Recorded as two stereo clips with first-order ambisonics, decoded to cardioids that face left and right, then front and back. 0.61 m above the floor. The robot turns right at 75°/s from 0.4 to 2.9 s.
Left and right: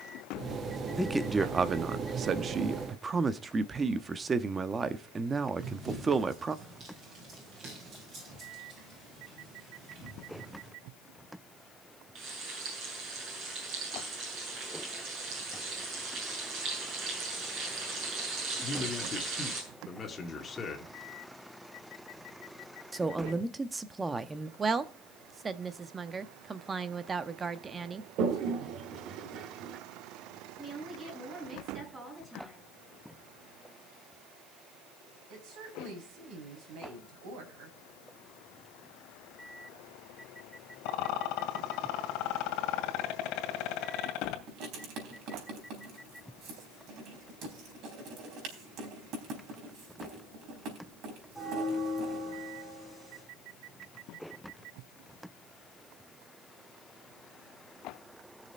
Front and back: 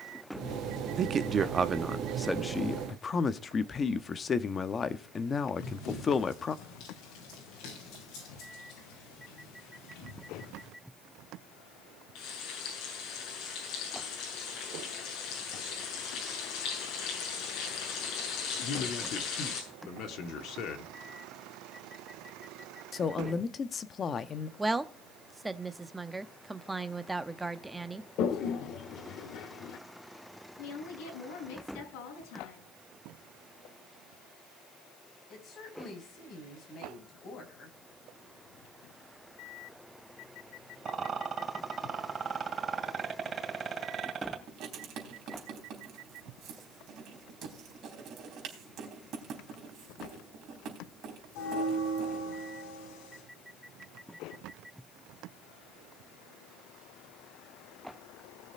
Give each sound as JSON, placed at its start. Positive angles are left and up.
{"t": 1.0, "sound": "a man speaking", "azimuth_deg": 175, "distance_m": 0.6}
{"t": 5.5, "sound": "running footsteps", "azimuth_deg": -25, "distance_m": 9.0}
{"t": 12.2, "sound": "frying", "azimuth_deg": -40, "distance_m": 7.0}
{"t": 18.6, "sound": "a man speaking", "azimuth_deg": 25, "distance_m": 1.9}
{"t": 22.9, "sound": "a woman speaking", "azimuth_deg": -25, "distance_m": 0.6}
{"t": 24.6, "sound": "a woman speaking", "azimuth_deg": -115, "distance_m": 0.6}
{"t": 28.2, "sound": "a toilet flushing", "azimuth_deg": -45, "distance_m": 1.1}
{"t": 30.6, "sound": "a woman speaking", "azimuth_deg": -15, "distance_m": 6.0}
{"t": 35.3, "sound": "a woman speaking", "azimuth_deg": -60, "distance_m": 4.5}
{"t": 40.9, "sound": "a rattle", "azimuth_deg": 120, "distance_m": 2.0}
{"t": 44.5, "sound": "writing", "azimuth_deg": -130, "distance_m": 4.0}
{"t": 51.4, "sound": "a bell", "azimuth_deg": -5, "distance_m": 7.0}